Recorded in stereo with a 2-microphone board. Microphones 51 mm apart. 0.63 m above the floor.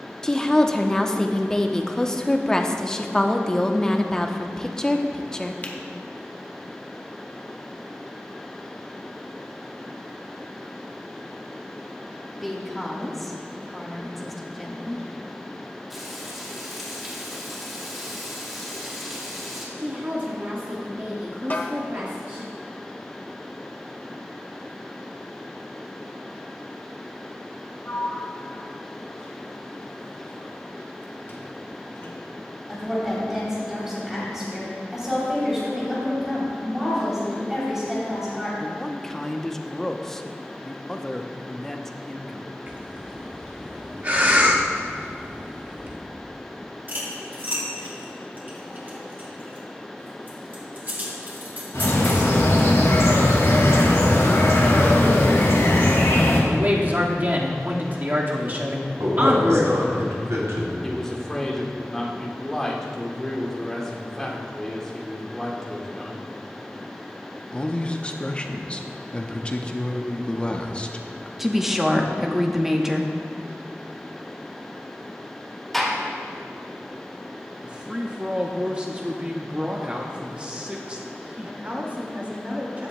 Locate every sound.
0.2 s a woman speaking: 10° left (ahead or behind), 0.7 m
5.6 s a finger snap: 35° left (ahead or behind), 1.0 m
12.3 s a woman speaking: centre (ahead or behind), 1.2 m
15.9 s frying: 5° right (ahead or behind), 2.5 m
19.8 s a woman speaking: 40° right (ahead or behind), 1.2 m
21.5 s a snare drum: 35° left (ahead or behind), 0.7 m
27.9 s a sliding door: 50° left (ahead or behind), 1.8 m
32.7 s a woman speaking: 10° right (ahead or behind), 3 m
38.6 s a man speaking: 10° left (ahead or behind), 0.6 m
42.7 s breathing: 40° right (ahead or behind), 1.2 m
46.9 s cutlery clinking: 40° right (ahead or behind), 3 m
51.7 s a bird: 85° left, 2 m
56.5 s a man speaking: 40° right (ahead or behind), 1.4 m
59.0 s a man speaking: 80° right, 3 m
60.8 s a man speaking: 10° left (ahead or behind), 1.9 m
67.5 s a man speaking: 20° left (ahead or behind), 0.7 m
71.4 s a woman speaking: 5° right (ahead or behind), 0.8 m
75.7 s a gunshot: 5° left (ahead or behind), 2.0 m
77.6 s a woman speaking: 25° right (ahead or behind), 0.7 m
81.4 s a woman speaking: 35° right (ahead or behind), 1.8 m